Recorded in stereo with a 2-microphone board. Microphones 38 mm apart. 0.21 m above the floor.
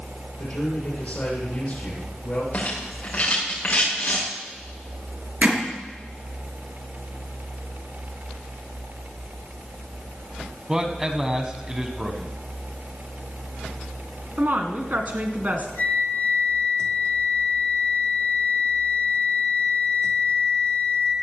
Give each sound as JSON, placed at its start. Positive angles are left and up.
{"t": 0.4, "sound": "a man speaking", "side_deg": 40, "distance_m": 8.0}
{"t": 2.5, "sound": "a rattle", "side_deg": 40, "distance_m": 7.0}
{"t": 5.4, "sound": "hammering", "side_deg": -45, "distance_m": 4.0}
{"t": 10.7, "sound": "a man speaking", "side_deg": -20, "distance_m": 1.5}
{"t": 14.4, "sound": "a woman speaking", "side_deg": -50, "distance_m": 1.9}
{"t": 15.8, "sound": "a flute", "side_deg": 75, "distance_m": 5.0}